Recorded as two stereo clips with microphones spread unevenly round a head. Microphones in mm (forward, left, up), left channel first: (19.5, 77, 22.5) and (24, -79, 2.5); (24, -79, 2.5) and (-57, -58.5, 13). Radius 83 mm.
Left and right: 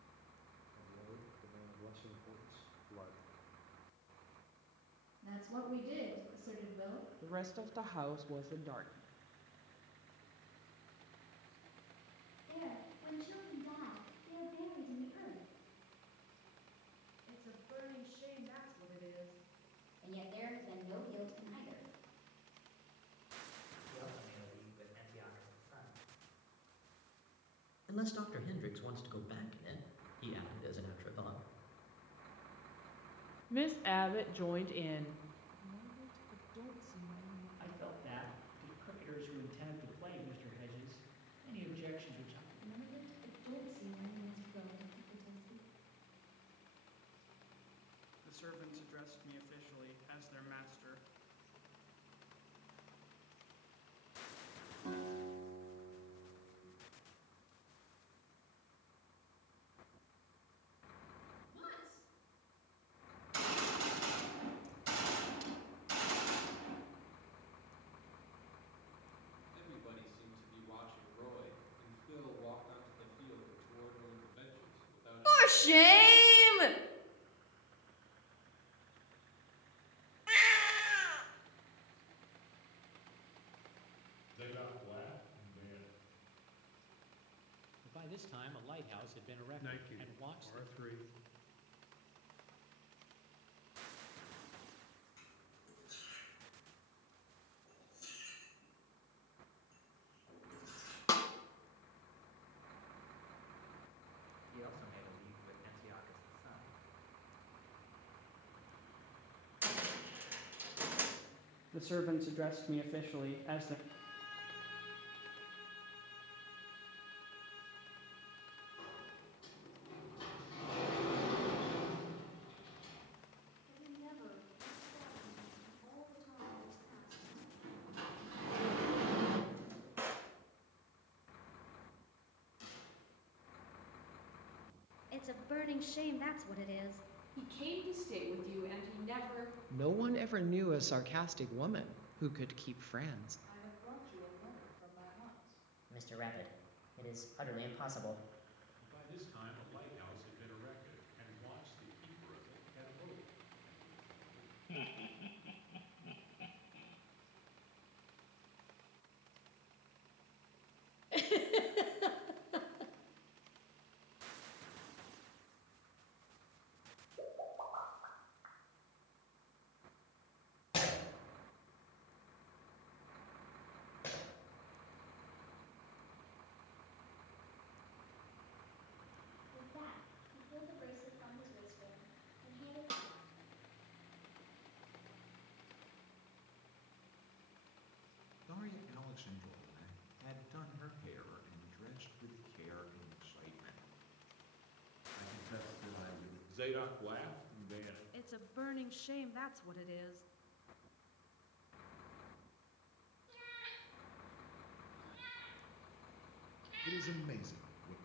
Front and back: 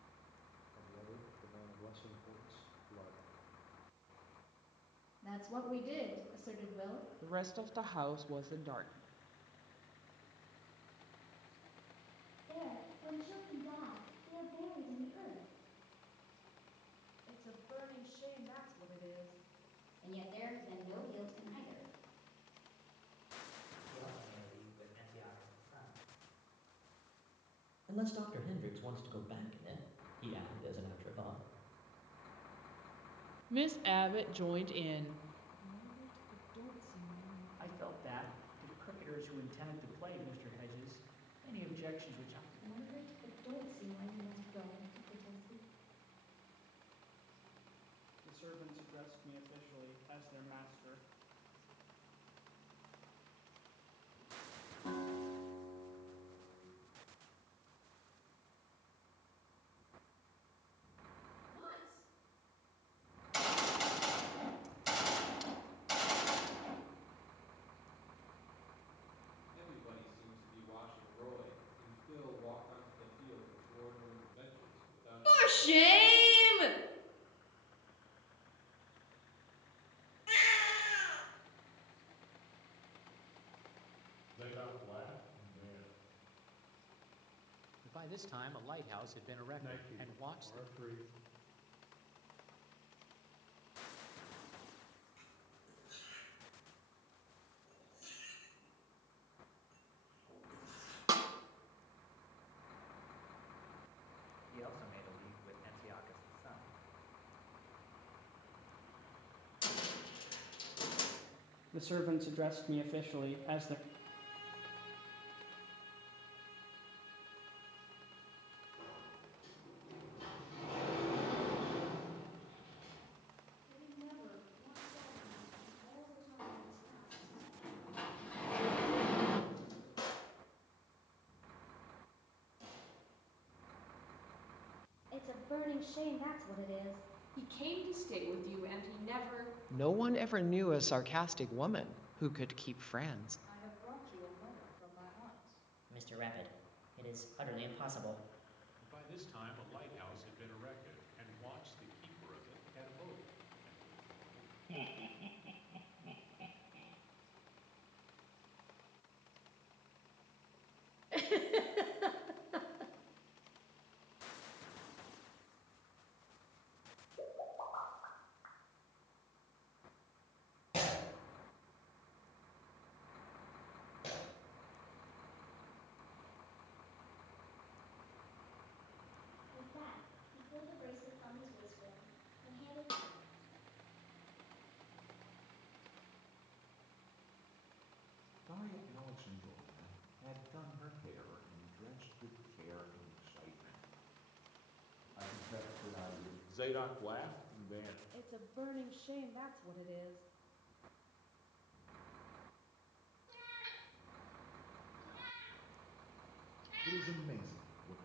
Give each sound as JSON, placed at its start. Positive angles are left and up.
{"t": 0.8, "sound": "a man speaking", "azimuth_deg": -75, "distance_m": 1.8}
{"t": 5.2, "sound": "a woman speaking", "azimuth_deg": -90, "distance_m": 2.5}
{"t": 7.2, "sound": "a woman speaking", "azimuth_deg": -160, "distance_m": 0.7}
{"t": 12.5, "sound": "a woman speaking", "azimuth_deg": 55, "distance_m": 2.5}
{"t": 17.3, "sound": "a woman speaking", "azimuth_deg": -60, "distance_m": 2.0}
{"t": 20.0, "sound": "a woman speaking", "azimuth_deg": -25, "distance_m": 7.0}
{"t": 23.9, "sound": "a man speaking", "azimuth_deg": -10, "distance_m": 5.5}
{"t": 27.9, "sound": "a man speaking", "azimuth_deg": 120, "distance_m": 1.6}
{"t": 33.5, "sound": "a woman speaking", "azimuth_deg": 170, "distance_m": 0.6}
{"t": 35.5, "sound": "a woman speaking", "azimuth_deg": -20, "distance_m": 1.6}
{"t": 37.6, "sound": "a man speaking", "azimuth_deg": -140, "distance_m": 2.5}
{"t": 42.5, "sound": "a woman speaking", "azimuth_deg": -90, "distance_m": 5.5}
{"t": 48.2, "sound": "a man speaking", "azimuth_deg": 105, "distance_m": 1.2}
{"t": 54.9, "sound": "a guitar", "azimuth_deg": -40, "distance_m": 3.0}
{"t": 61.5, "sound": "a woman speaking", "azimuth_deg": 60, "distance_m": 6.0}
{"t": 63.2, "sound": "a gunshot", "azimuth_deg": -105, "distance_m": 5.0}
{"t": 69.5, "sound": "a man speaking", "azimuth_deg": 35, "distance_m": 4.0}
{"t": 75.2, "sound": "a shout", "azimuth_deg": 15, "distance_m": 1.1}
{"t": 80.3, "sound": "a baby crying", "azimuth_deg": 0, "distance_m": 1.5}
{"t": 84.3, "sound": "a man speaking", "azimuth_deg": 50, "distance_m": 6.5}
{"t": 87.8, "sound": "a man speaking", "azimuth_deg": -145, "distance_m": 0.9}
{"t": 89.6, "sound": "a man speaking", "azimuth_deg": 90, "distance_m": 0.8}
{"t": 95.2, "sound": "cutlery clinking", "azimuth_deg": 25, "distance_m": 5.0}
{"t": 101.1, "sound": "a snare drum", "azimuth_deg": 150, "distance_m": 0.8}
{"t": 104.5, "sound": "a man speaking", "azimuth_deg": -80, "distance_m": 2.5}
{"t": 109.6, "sound": "a cupboard door", "azimuth_deg": -5, "distance_m": 1.0}
{"t": 111.7, "sound": "a man speaking", "azimuth_deg": -170, "distance_m": 0.8}
{"t": 113.9, "sound": "a violin", "azimuth_deg": 5, "distance_m": 4.0}
{"t": 118.8, "sound": "a sliding door", "azimuth_deg": 35, "distance_m": 2.5}
{"t": 123.7, "sound": "a woman speaking", "azimuth_deg": 25, "distance_m": 4.5}
{"t": 126.4, "sound": "a sliding door", "azimuth_deg": -90, "distance_m": 1.7}
{"t": 129.5, "sound": "a drawer", "azimuth_deg": -10, "distance_m": 1.1}
{"t": 132.6, "sound": "a gunshot", "azimuth_deg": 95, "distance_m": 2.0}
{"t": 135.1, "sound": "a woman speaking", "azimuth_deg": 55, "distance_m": 1.0}
{"t": 137.4, "sound": "a woman speaking", "azimuth_deg": -130, "distance_m": 2.5}
{"t": 139.7, "sound": "a woman speaking", "azimuth_deg": -100, "distance_m": 0.5}
{"t": 143.5, "sound": "a woman speaking", "azimuth_deg": -65, "distance_m": 5.0}
{"t": 145.9, "sound": "a man speaking", "azimuth_deg": 165, "distance_m": 1.4}
{"t": 148.8, "sound": "a man speaking", "azimuth_deg": -110, "distance_m": 2.5}
{"t": 154.7, "sound": "laughter", "azimuth_deg": 120, "distance_m": 0.8}
{"t": 161.1, "sound": "a giggle", "azimuth_deg": 100, "distance_m": 0.7}
{"t": 167.2, "sound": "a pop", "azimuth_deg": -30, "distance_m": 3.0}
{"t": 170.7, "sound": "breaking glass", "azimuth_deg": 35, "distance_m": 4.5}
{"t": 174.0, "sound": "breaking glass", "azimuth_deg": 15, "distance_m": 3.0}
{"t": 179.5, "sound": "a woman speaking", "azimuth_deg": -20, "distance_m": 4.5}
{"t": 182.9, "sound": "a snare drum", "azimuth_deg": -40, "distance_m": 1.9}
{"t": 188.5, "sound": "a man speaking", "azimuth_deg": 90, "distance_m": 1.4}
{"t": 195.2, "sound": "a man speaking", "azimuth_deg": 95, "distance_m": 2.0}
{"t": 196.5, "sound": "a man speaking", "azimuth_deg": -60, "distance_m": 1.7}
{"t": 198.1, "sound": "a woman speaking", "azimuth_deg": 100, "distance_m": 0.6}
{"t": 203.3, "sound": "a cat meowing", "azimuth_deg": -150, "distance_m": 2.5}
{"t": 206.8, "sound": "a man speaking", "azimuth_deg": 70, "distance_m": 1.1}